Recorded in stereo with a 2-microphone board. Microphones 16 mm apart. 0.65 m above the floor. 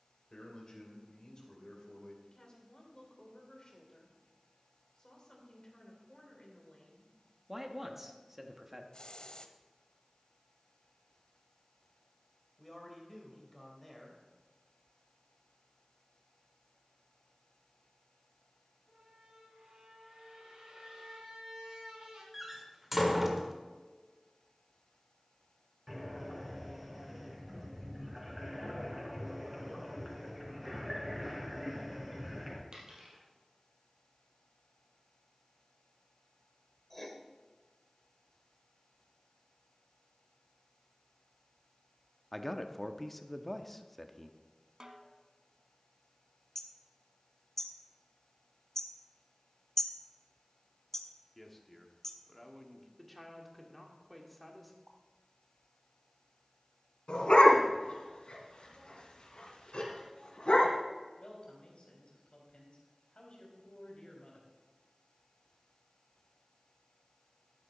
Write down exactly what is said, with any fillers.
Fair and legitimate means were therefore laid. Because one look over her shoulder saw something turn a corner in the lane. "Why at once?" said the Professor. We already knew he'd gone there. "I got it for a piece of advice," said he. "Yes, dear, but I wouldn't..." The child could not quite satisfy. "Well, Tommy," said Missus Clubpins, "how's your poor dear mother?"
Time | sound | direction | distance
0.3 | a man speaking | 45° left (ahead or behind) | 3 m
2.2 | a woman speaking | 45° left (ahead or behind) | 3 m
7.5 | a man speaking | 15° right (ahead or behind) | 1.0 m
8.9 | a hiss | 60° left (ahead or behind) | 0.8 m
12.6 | a man speaking | 10° left (ahead or behind) | 2.5 m
18.9 | a squeak | 75° right (ahead or behind) | 3 m
22.3 | a door slam | 10° right (ahead or behind) | 1.3 m
25.9 | breathing | 15° right (ahead or behind) | 3 m
32.7 | a dropped coin | 50° right (ahead or behind) | 4 m
36.9 | writing | 15° left (ahead or behind) | 1.6 m
42.3 | a man speaking | 10° left (ahead or behind) | 0.7 m
44.8 | a snare drum | 35° right (ahead or behind) | 0.9 m
46.5 | hammering | 25° left (ahead or behind) | 0.9 m
51.4 | a man speaking | 10° left (ahead or behind) | 1.4 m
53.0 | a woman speaking | centre (ahead or behind) | 1.8 m
54.9 | a pop | 20° left (ahead or behind) | 1.4 m
57.1 | a dog barking | 75° left (ahead or behind) | 3 m
61.2 | a man speaking | 80° left | 3.5 m